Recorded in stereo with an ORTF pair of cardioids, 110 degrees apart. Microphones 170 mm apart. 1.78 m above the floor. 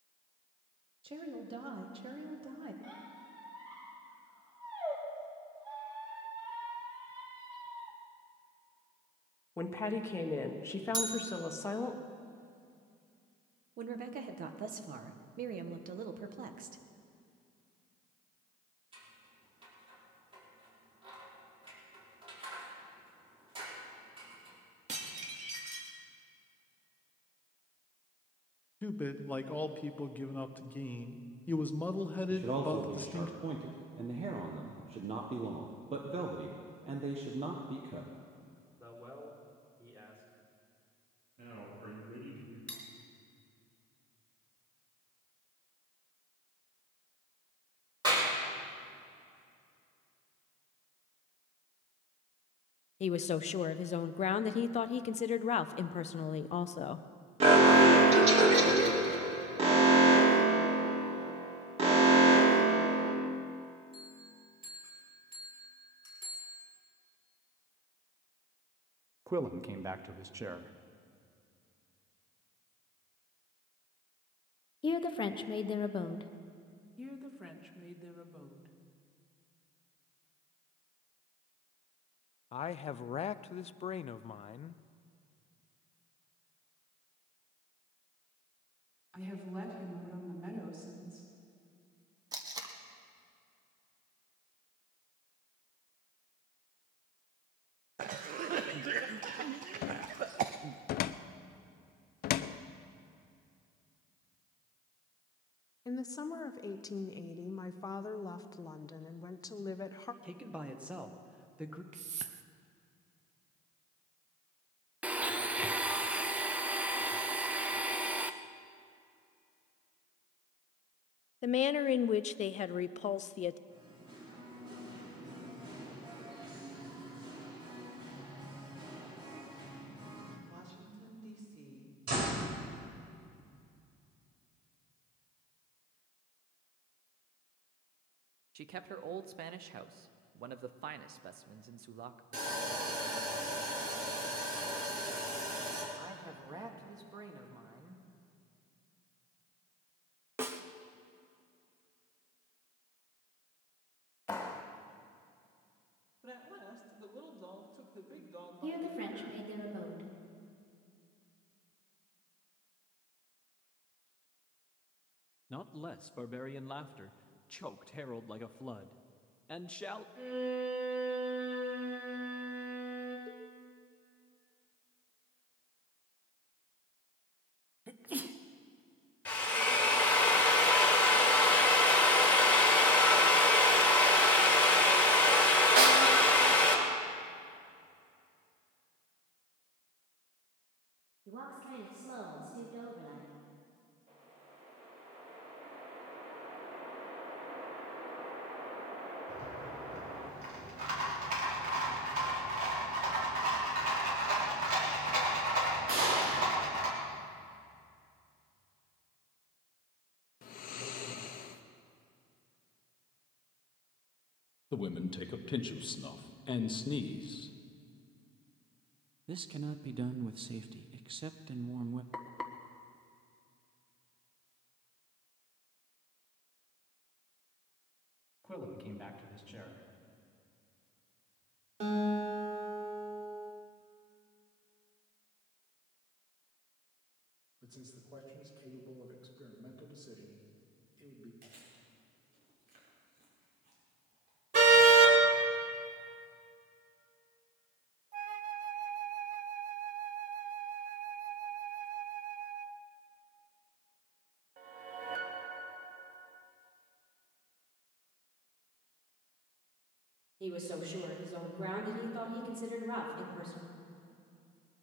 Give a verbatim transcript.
Cherry will die, Cherry will die. When Patty came in, she found Priscilla silent. When Rebecca had got thus far, Miriam looked a little perplexed. Cupid, like all people given up to gain, he was muddle-headed about the distinct pointed, and the hair on them should not be long, but velvety, and they should not be cut. Thou well? He asked. Now are you ready to read? He was so sure of his own ground that he thought he considered Ralph impersonally also. Quillen came back to his chair. Here the French made their abode. Here the French made their abode. I have racked this brain of mine. I have let him roam the meadow since. In the summer of eighteen eighty, my father left London and went to live at Hart. Taken by itself, the group. The manner in which they had repulsed the attack. She kept her old Spanish house, one of the finest specimens in Sulaco. I have racked this brain of mine. But at last, the little dog took the big dog. Here the French made their abode. Not less barbarian laughter choked Harold like a flood, and shout. He walks kind of slow and stooped over like. The women take a pinch of snuff and sneeze. This cannot be done with safety, except in warm weather. Quillen came back to his chair. But since the question is capable of experimental decision, it would be... He was so sure of his own ground that he thought he considered Ralph impersonal.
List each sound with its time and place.
1.0 s a woman speaking: 30° right, 2 m
2.8 s a squeak: 25° right, 7 m
9.6 s a woman speaking: 15° left, 1.5 m
10.9 s a bell: 25° right, 1.5 m
13.8 s a woman speaking: 60° right, 1.4 m
18.9 s scissors: 30° right, 5 m
24.9 s dishes clattering: 45° right, 2.5 m
28.8 s a man speaking: 10° left, 1.1 m
32.3 s a man speaking: 35° right, 1.5 m
38.8 s a man speaking: 15° right, 4.5 m
41.4 s a man speaking: 60° right, 4 m
42.7 s cutlery clinking: 5° left, 3.5 m
48.0 s a clap: 25° right, 5.5 m
53.0 s a woman speaking: 40° left, 0.7 m
57.4 s an alarm: 40° right, 3 m
63.9 s a bell: 30° right, 4 m
69.3 s a man speaking: 20° right, 0.9 m
74.8 s a woman speaking: 30° left, 1.1 m
77.0 s a woman speaking: straight ahead, 2.0 m
82.5 s a man speaking: 40° left, 0.5 m
89.1 s a woman speaking: 10° right, 7 m
92.3 s tape being pulled: 25° right, 1.7 m
98.0 s a cough: 50° right, 0.6 m
99.8 s a cupboard door: 65° left, 0.6 m
105.8 s a woman speaking: 20° left, 0.9 m
110.2 s a man speaking: 5° right, 1.5 m
111.9 s a whoosh: 45° right, 0.7 m
115.0 s a blender: 10° right, 0.8 m
121.4 s a woman speaking: 45° left, 0.5 m
123.7 s singing: 30° right, 3 m
130.5 s a woman speaking: 45° right, 4.5 m
132.1 s a door slam: 70° right, 5.5 m
138.6 s a man speaking: 65° right, 0.9 m
142.3 s sawing: 55° right, 5.5 m
145.9 s a man speaking: 25° right, 2 m
150.4 s a snare drum: 15° right, 1.2 m
154.3 s a clap: 15° left, 2.5 m
156.2 s a woman speaking: 25° right, 3 m
158.6 s a woman speaking: 50° right, 3.5 m
165.5 s a man speaking: 5° left, 0.5 m
170.2 s a violin: 10° right, 7.5 m
173.3 s a cowbell: 30° left, 1.1 m
177.9 s a sneeze: 10° right, 1.1 m
179.2 s a drill: 10° left, 2.5 m
185.8 s a snare drum: 65° right, 2.5 m
191.3 s a woman speaking: 70° right, 2.5 m
194.1 s a whoosh: 45° right, 4 m
199.3 s a rattle: 55° right, 4 m
205.9 s a gunshot: 65° right, 6.5 m
210.4 s snoring: 55° left, 1.1 m
214.7 s a man speaking: 30° left, 1.2 m
219.3 s a man speaking: 30° right, 0.7 m
222.1 s frying: straight ahead, 1.4 m
228.4 s a man speaking: 5° right, 4 m
231.8 s a guitar: 45° right, 3.5 m
237.6 s a man speaking: 25° right, 3 m
241.4 s chewing: 65° right, 5.5 m
244.5 s a car horn: 50° right, 3.5 m
248.1 s a flute: 50° right, 0.8 m
254.6 s a whoosh: 55° right, 1.3 m
260.4 s a woman speaking: 30° right, 4.5 m